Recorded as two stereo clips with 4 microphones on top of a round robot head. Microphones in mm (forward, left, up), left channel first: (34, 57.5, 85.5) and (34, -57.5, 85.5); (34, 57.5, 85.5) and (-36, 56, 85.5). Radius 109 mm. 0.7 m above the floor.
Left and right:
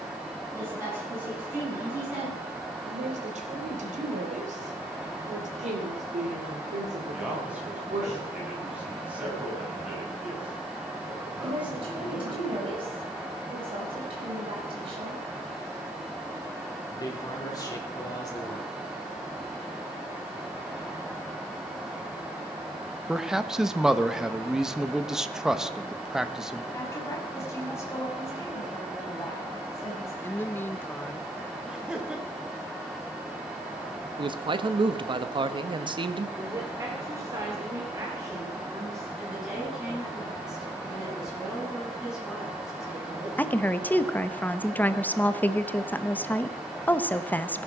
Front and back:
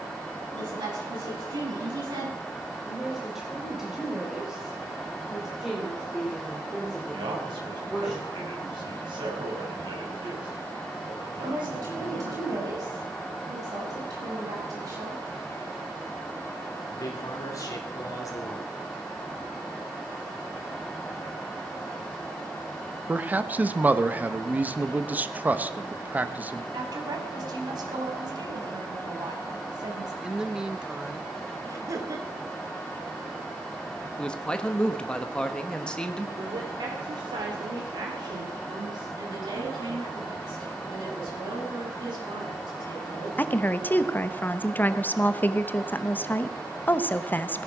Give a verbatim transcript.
This Article sixteen, and he said, yes, but Charlie, did you know this? That king must be the prince of the The officers worship Hades, several of them named his. Yes, but Charlie, did you know this? He exulted, turning back to the ship. Big farmers shake the laws along. Perhaps his mother had a reasonable distrust of the practice of... After breakfast, you must go and stay with him for a while, said Mister In the meantime... He was quite unmoved by the parting and seemed... They would exercise any action upon us, and the day came fast, and it was well worth his while to take a look. I can hurry too, cried Phronsie, drawing her small figure to its utmost height. Oh, so fast.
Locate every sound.
0.5 s a woman speaking: 160° right, 8.5 m; by 2.4 s 175° right, 10 m
2.9 s a woman speaking: 95° right, 3.5 m
5.6 s a woman speaking: 95° right, 2.5 m
7.1 s a man speaking: 170° right, 4.5 m
11.4 s a woman speaking: 135° right, 6 m
16.9 s a man speaking: 40° left, 2.5 m
23.1 s a man speaking: 170° right, 1.0 m
26.7 s a woman speaking: 160° left, 4.5 m
30.2 s a woman speaking: 120° left, 0.7 m
31.6 s laughter: 170° right, 1.4 m
34.2 s a man speaking: 70° right, 0.9 m
36.4 s a woman speaking: 155° right, 2 m
39.2 s a woman speaking: 175° right, 8.5 m
43.4 s a woman speaking: 30° left, 1.0 m